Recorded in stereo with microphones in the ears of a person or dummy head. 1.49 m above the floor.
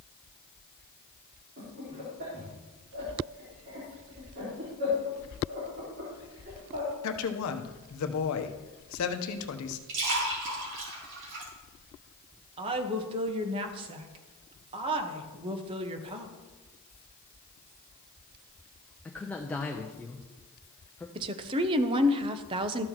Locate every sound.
1.6 s laughter: 60° right (ahead or behind), 3.5 m
7.0 s a woman speaking: 85° left, 0.9 m
9.9 s a splash: 70° right (ahead or behind), 4 m
12.6 s a woman speaking: 30° right (ahead or behind), 1.1 m
19.1 s a man speaking: 10° left (ahead or behind), 0.7 m
21.1 s a woman speaking: 30° right (ahead or behind), 0.7 m